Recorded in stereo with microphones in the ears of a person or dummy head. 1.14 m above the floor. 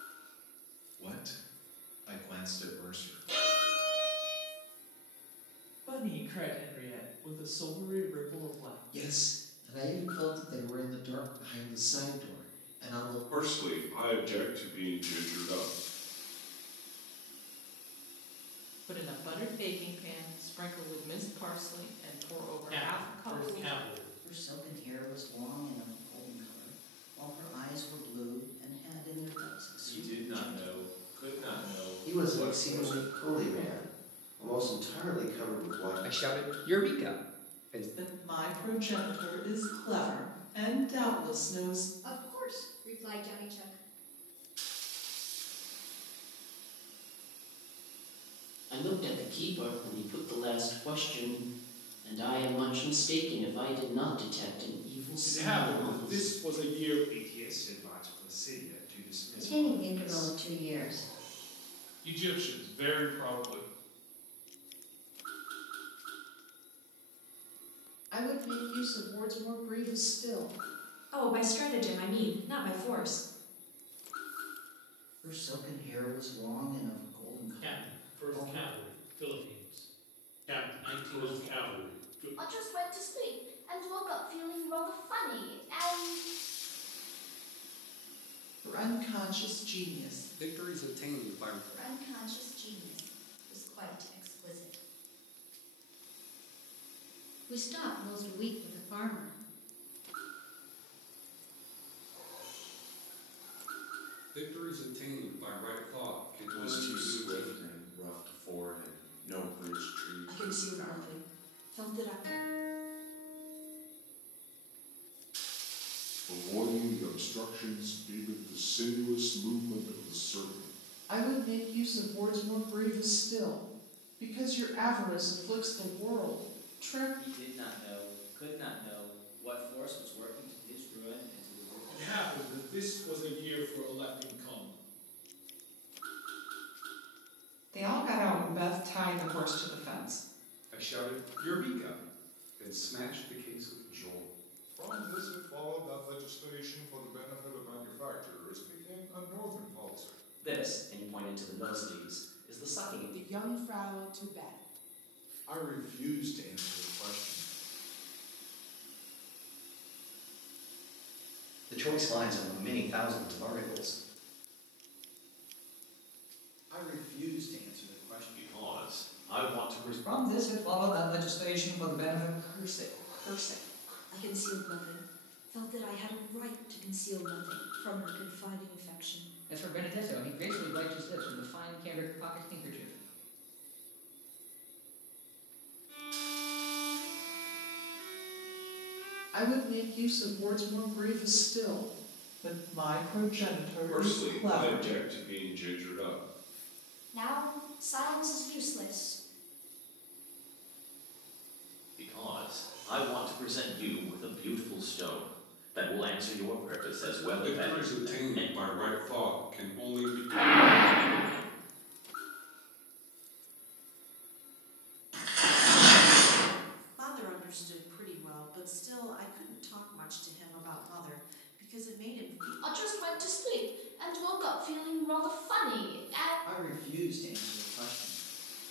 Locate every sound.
1.0 s a man speaking: 45° left (ahead or behind), 1.6 m
3.3 s a violin: 30° right (ahead or behind), 0.7 m
5.9 s a woman speaking: 10° left (ahead or behind), 1.0 m
8.9 s a man speaking: 75° left (ahead or behind), 1.5 m
13.3 s a man speaking: 55° left (ahead or behind), 1.7 m
18.9 s a woman speaking: 15° left (ahead or behind), 0.8 m
22.7 s a man speaking: 5° right (ahead or behind), 1.7 m
24.2 s a man speaking: 45° left (ahead or behind), 1.3 m
29.9 s a man speaking: 70° right (ahead or behind), 1.3 m
32.0 s a man speaking: 10° left (ahead or behind), 0.8 m
36.0 s a man speaking: centre (ahead or behind), 0.7 m
38.0 s a woman speaking: 45° left (ahead or behind), 1.6 m
42.0 s a woman speaking: 25° right (ahead or behind), 0.9 m
48.7 s a woman speaking: 35° left (ahead or behind), 0.8 m
55.3 s a man speaking: centre (ahead or behind), 0.6 m
57.1 s a man speaking: 20° left (ahead or behind), 1.3 m
59.4 s a woman speaking: 5° right (ahead or behind), 1.8 m
62.0 s a man speaking: 35° right (ahead or behind), 1.2 m
68.1 s a woman speaking: 50° left (ahead or behind), 1.4 m
71.1 s a woman speaking: 65° left (ahead or behind), 1.1 m
75.2 s a man speaking: 75° right (ahead or behind), 1.2 m
77.6 s a man speaking: 80° right, 1.1 m
80.5 s a man speaking: 20° left (ahead or behind), 1.9 m
82.4 s a woman speaking: 5° right (ahead or behind), 0.9 m
88.6 s a woman speaking: 60° left (ahead or behind), 0.9 m
90.4 s a man speaking: 80° left, 0.5 m
91.7 s a woman speaking: 55° right (ahead or behind), 1.3 m
97.5 s a woman speaking: 35° left (ahead or behind), 0.8 m
104.3 s a man speaking: 45° right (ahead or behind), 1.0 m
106.5 s a man speaking: 70° left (ahead or behind), 1.6 m
110.3 s a woman speaking: 25° right (ahead or behind), 1.0 m
112.2 s a guitar: 75° left (ahead or behind), 1.1 m
116.3 s a man speaking: 5° left (ahead or behind), 0.7 m
121.1 s a woman speaking: 25° right (ahead or behind), 0.9 m
127.2 s a man speaking: 40° left (ahead or behind), 0.7 m
131.9 s a man speaking: 60° right (ahead or behind), 1.1 m
137.7 s a woman speaking: 15° right (ahead or behind), 1.1 m
140.7 s a man speaking: 10° right (ahead or behind), 1.3 m
144.8 s a man speaking: 20° right (ahead or behind), 0.9 m
150.4 s a man speaking: 5° left (ahead or behind), 1.6 m
153.1 s a woman speaking: 25° right (ahead or behind), 0.6 m
155.5 s a man speaking: 5° left (ahead or behind), 0.9 m
161.7 s a man speaking: 5° left (ahead or behind), 1.9 m
166.7 s a man speaking: 45° right (ahead or behind), 1.0 m
168.3 s a man speaking: centre (ahead or behind), 1.5 m
170.1 s a man speaking: 35° left (ahead or behind), 1.3 m
172.4 s a woman speaking: 45° left (ahead or behind), 1.2 m
174.1 s a woman speaking: 50° left (ahead or behind), 0.7 m
179.5 s a man speaking: 30° right (ahead or behind), 0.7 m
185.9 s a violin: 50° right (ahead or behind), 0.6 m
189.3 s a woman speaking: 65° left (ahead or behind), 1.8 m
192.4 s a woman speaking: 30° left (ahead or behind), 1.7 m
193.9 s a man speaking: 55° left (ahead or behind), 1.6 m
197.1 s a woman speaking: 30° left (ahead or behind), 1.1 m
202.0 s a man speaking: 5° left (ahead or behind), 0.7 m
207.4 s a man speaking: 5° left (ahead or behind), 1.6 m
210.3 s a whoosh: 5° left (ahead or behind), 1.2 m
215.1 s tearing paper: 70° right (ahead or behind), 0.8 m
217.0 s a woman speaking: 80° right, 0.8 m
222.6 s a woman speaking: 30° right (ahead or behind), 1.0 m
226.4 s a man speaking: 30° right (ahead or behind), 0.8 m